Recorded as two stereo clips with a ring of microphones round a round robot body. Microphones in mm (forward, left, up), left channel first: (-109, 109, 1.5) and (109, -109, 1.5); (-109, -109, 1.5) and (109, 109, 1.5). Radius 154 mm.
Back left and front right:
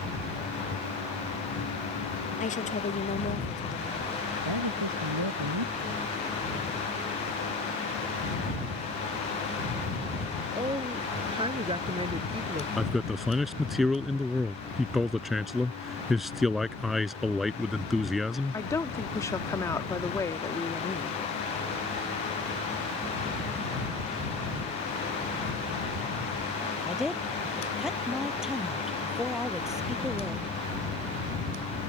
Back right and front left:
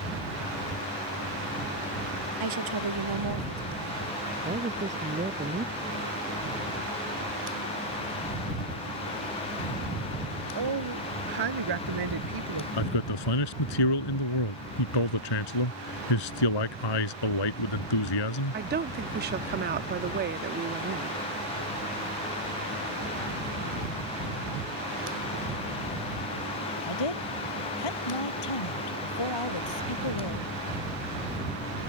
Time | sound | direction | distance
2.4 | a woman speaking | 65° left | ?
4.5 | a man speaking | 25° right | ?
10.6 | a woman speaking | 30° left | ?
12.8 | a man speaking | 135° right | ?
18.5 | a woman speaking | 60° left | ?
26.8 | a woman speaking | 135° right | ?